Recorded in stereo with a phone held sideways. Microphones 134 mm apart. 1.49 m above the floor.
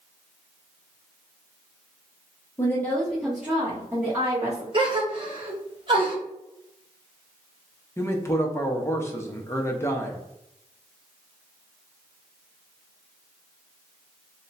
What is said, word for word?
When the nose becomes dry and the eye restless. You may put up our horses and earn a dime.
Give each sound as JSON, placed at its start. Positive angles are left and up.
{"t": 2.6, "sound": "a woman speaking", "side_deg": 20, "distance_m": 0.8}
{"t": 4.7, "sound": "a gasp", "side_deg": -40, "distance_m": 1.0}
{"t": 8.0, "sound": "a man speaking", "side_deg": 20, "distance_m": 0.8}